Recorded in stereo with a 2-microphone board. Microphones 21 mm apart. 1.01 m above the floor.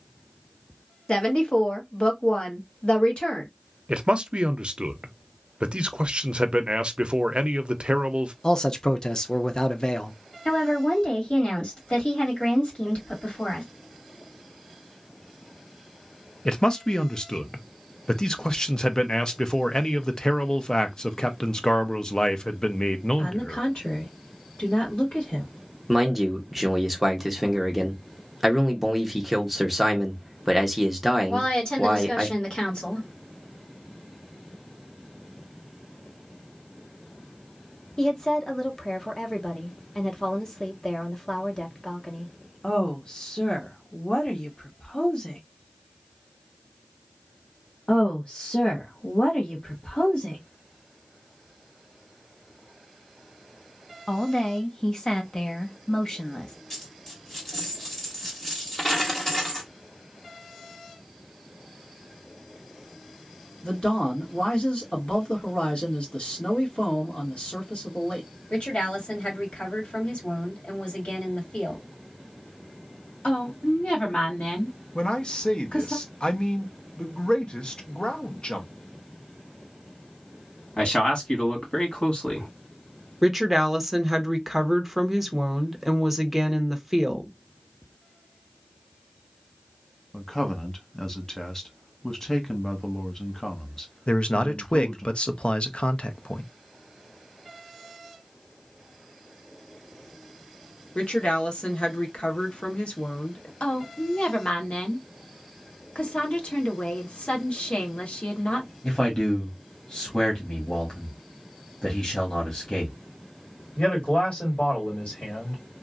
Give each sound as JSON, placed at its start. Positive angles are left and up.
{"t": 1.1, "sound": "a woman speaking", "side_deg": 55, "distance_m": 1.2}
{"t": 3.9, "sound": "a man speaking", "side_deg": -60, "distance_m": 0.5}
{"t": 8.4, "sound": "a man speaking", "side_deg": 35, "distance_m": 0.6}
{"t": 10.4, "sound": "a woman speaking", "side_deg": 65, "distance_m": 2.0}
{"t": 16.4, "sound": "a man speaking", "side_deg": 35, "distance_m": 0.6}
{"t": 23.2, "sound": "a woman speaking", "side_deg": 60, "distance_m": 1.6}
{"t": 25.9, "sound": "a man speaking", "side_deg": 0, "distance_m": 0.8}
{"t": 31.3, "sound": "a woman speaking", "side_deg": 45, "distance_m": 1.5}
{"t": 38.0, "sound": "a woman speaking", "side_deg": 20, "distance_m": 1.1}
{"t": 42.6, "sound": "a woman speaking", "side_deg": 40, "distance_m": 0.9}
{"t": 47.9, "sound": "a woman speaking", "side_deg": 75, "distance_m": 1.0}
{"t": 54.1, "sound": "a woman speaking", "side_deg": 30, "distance_m": 1.0}
{"t": 56.7, "sound": "a dropped coin", "side_deg": 20, "distance_m": 1.2}
{"t": 63.6, "sound": "a man speaking", "side_deg": 65, "distance_m": 1.6}
{"t": 68.5, "sound": "a woman speaking", "side_deg": 70, "distance_m": 2.0}
{"t": 73.2, "sound": "a woman speaking", "side_deg": 85, "distance_m": 1.7}
{"t": 75.0, "sound": "a man speaking", "side_deg": 45, "distance_m": 0.7}
{"t": 80.8, "sound": "a man speaking", "side_deg": 50, "distance_m": 1.8}
{"t": 83.2, "sound": "a woman speaking", "side_deg": -5, "distance_m": 0.8}
{"t": 90.1, "sound": "a man speaking", "side_deg": 25, "distance_m": 0.9}
{"t": 94.1, "sound": "a man speaking", "side_deg": 60, "distance_m": 0.5}
{"t": 101.0, "sound": "a woman speaking", "side_deg": 70, "distance_m": 1.1}
{"t": 103.6, "sound": "a woman speaking", "side_deg": 80, "distance_m": 1.1}
{"t": 108.8, "sound": "a man speaking", "side_deg": 30, "distance_m": 1.2}
{"t": 113.8, "sound": "a man speaking", "side_deg": 70, "distance_m": 2.0}